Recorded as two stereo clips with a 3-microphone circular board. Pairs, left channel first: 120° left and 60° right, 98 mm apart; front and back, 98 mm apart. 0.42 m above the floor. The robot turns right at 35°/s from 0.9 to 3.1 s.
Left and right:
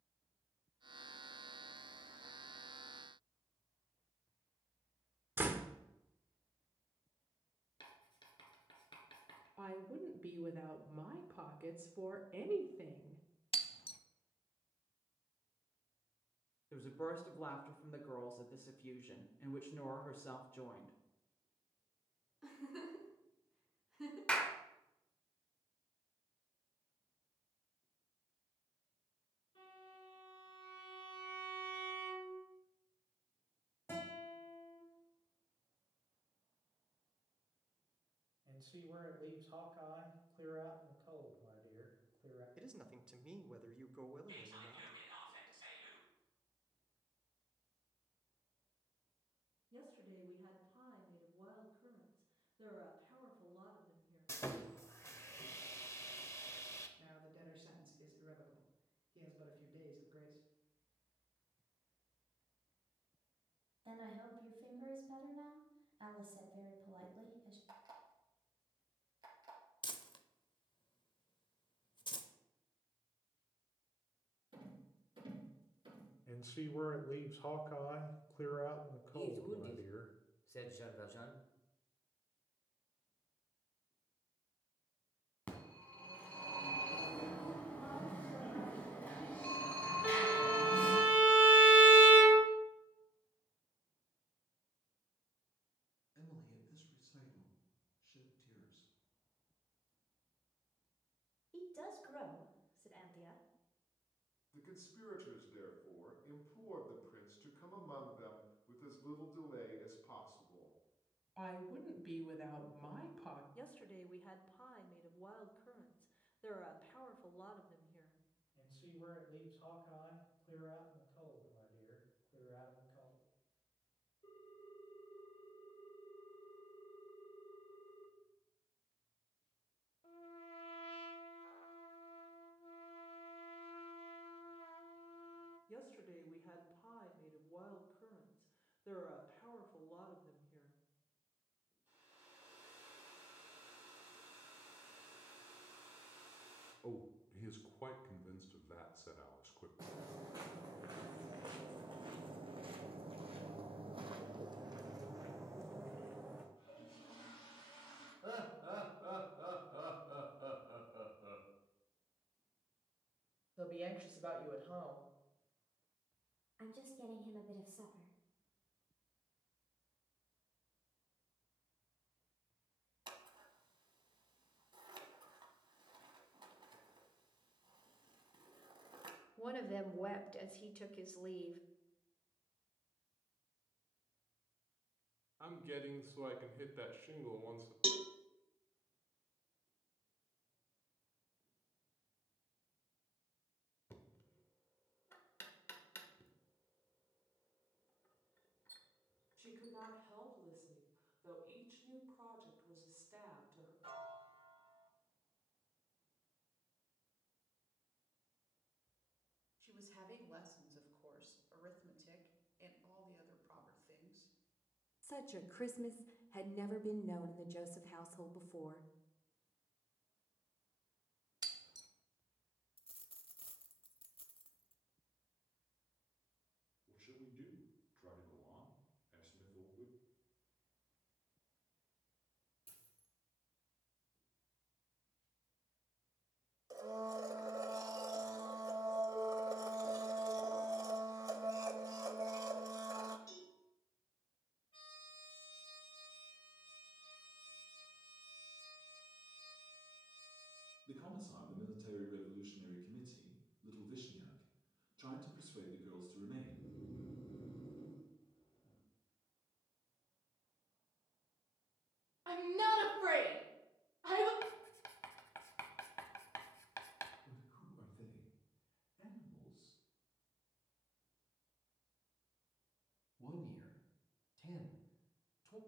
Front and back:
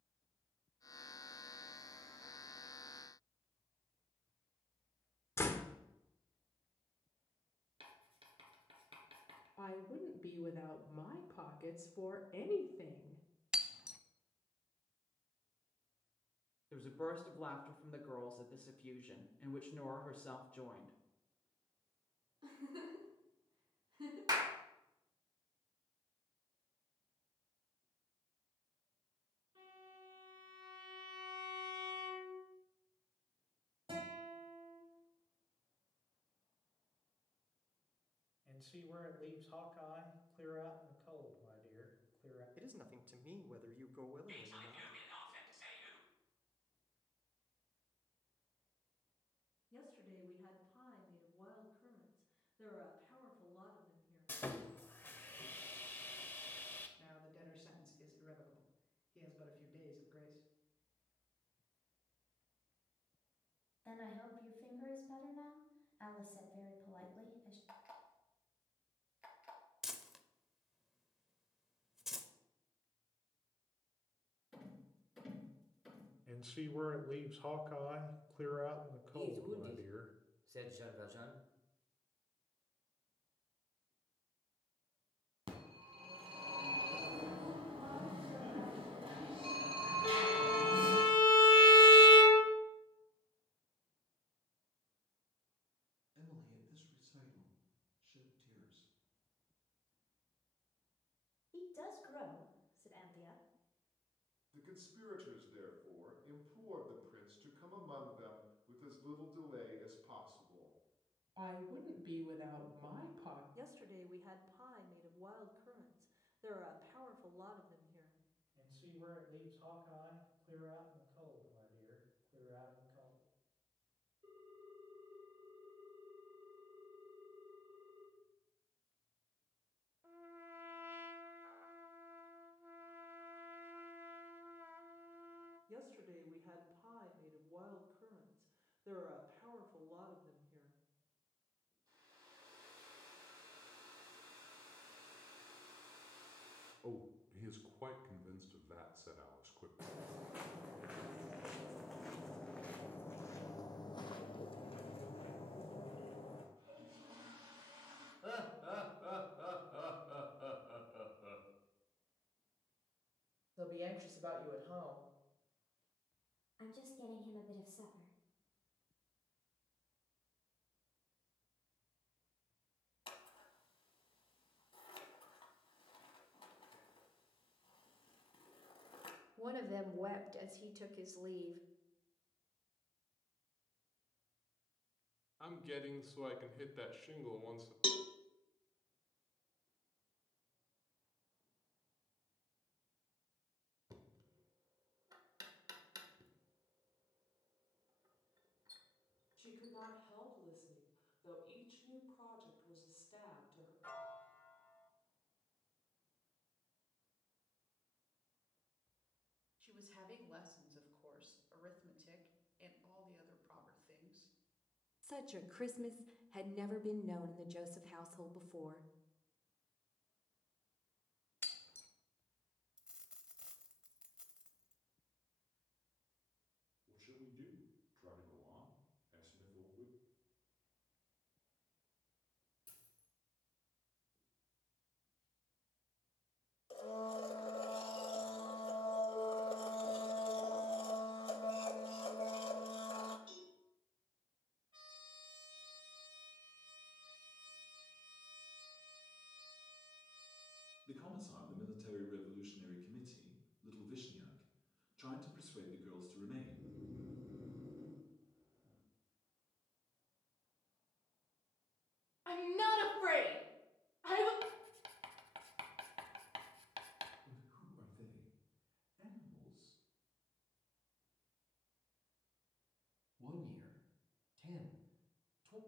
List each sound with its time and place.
5.4 s a door slam: 20° right, 0.8 m
7.8 s writing: 155° left, 2 m
9.6 s a woman speaking: 15° right, 0.8 m
13.5 s breaking glass: 100° left, 0.5 m
16.7 s a woman speaking: 65° left, 0.9 m
22.4 s a giggle: 145° right, 3 m
24.3 s a clap: 165° right, 1.2 m
29.6 s a violin: 145° left, 5.5 m
33.9 s a guitar: straight behind, 3 m
38.5 s a man speaking: 90° right, 2 m
42.6 s a man speaking: 130° right, 0.9 m
44.3 s whispering: 90° right, 4.5 m
49.7 s a woman speaking: 85° right, 4 m
54.3 s sawing: 65° left, 0.9 m
57.0 s a man speaking: 85° right, 4.5 m
63.9 s a woman speaking: 75° right, 3 m
67.7 s an alarm clock: 100° right, 4 m
69.8 s crumpling: 95° left, 0.6 m
74.5 s a rattle: 90° right, 5 m
76.3 s a man speaking: 100° left, 0.8 m
79.1 s a man speaking: 160° left, 1.1 m
85.5 s a phone ringing: 165° right, 2 m
90.0 s a violin: 10° left, 1.9 m
96.2 s a man speaking: 175° left, 5 m
101.5 s a woman speaking: 45° left, 1.6 m
104.5 s a man speaking: straight behind, 3.5 m
111.4 s a woman speaking: 150° right, 2 m
113.5 s a woman speaking: straight behind, 1.0 m
118.5 s a man speaking: 150° left, 5.5 m
124.2 s a ringtone: 140° left, 4.5 m
130.0 s a trumpet: 115° left, 0.5 m
135.7 s a woman speaking: 170° left, 1.1 m
141.9 s a hair dryer: 130° right, 4 m
146.8 s a man speaking: 150° left, 0.8 m
149.8 s footsteps: 110° right, 3 m; by 156.5 s 10° left, 2 m
156.6 s a toilet flushing: 150° left, 4.5 m
158.2 s laughter: 95° right, 3 m
163.6 s a woman speaking: 135° right, 1.4 m
166.6 s a woman speaking: 10° left, 1.5 m
173.1 s scissors: 25° right, 1.1 m
179.4 s a woman speaking: 170° right, 1.1 m
185.4 s a man speaking: 90° right, 1.0 m
187.8 s a cowbell: 40° right, 0.6 m
193.9 s knocking: 170° left, 1.1 m
199.4 s a woman speaking: 5° left, 3 m
203.8 s a piano: 70° right, 0.8 m
209.6 s a woman speaking: 110° right, 1.8 m
215.0 s a woman speaking: 105° left, 0.8 m
221.4 s breaking glass: 55° right, 0.8 m
222.8 s a dropped coin: 100° left, 0.6 m
226.9 s a man speaking: 135° right, 5 m
232.7 s a dropped coin: 135° left, 3 m
236.7 s a blender: 10° right, 0.8 m
243.3 s a cowbell: 170° left, 3 m
244.7 s a trumpet: 145° left, 2.5 m
250.9 s a man speaking: 95° right, 5 m
256.4 s snoring: 130° left, 1.3 m
262.3 s a shout: 55° right, 1.1 m
264.4 s writing: straight behind, 0.8 m
267.2 s a man speaking: 150° left, 5.5 m
273.2 s a man speaking: 165° left, 3 m